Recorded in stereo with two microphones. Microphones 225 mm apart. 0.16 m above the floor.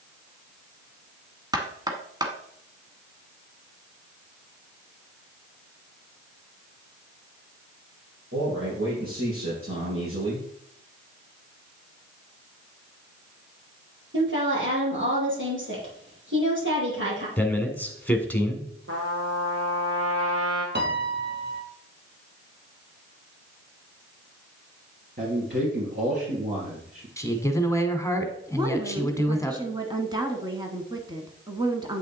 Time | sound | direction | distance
1.5 | knocking | 20° right (ahead or behind) | 1.2 m
8.3 | a man speaking | 70° right (ahead or behind) | 4.5 m
14.1 | a woman speaking | 60° right (ahead or behind) | 4 m
17.4 | a man speaking | 5° left (ahead or behind) | 1.5 m
18.9 | a trumpet | 70° right (ahead or behind) | 2.5 m
20.8 | a piano | 50° right (ahead or behind) | 1.6 m
25.2 | a man speaking | 50° right (ahead or behind) | 3 m
27.2 | a man speaking | 15° left (ahead or behind) | 1.0 m
28.5 | a woman speaking | 20° right (ahead or behind) | 1.3 m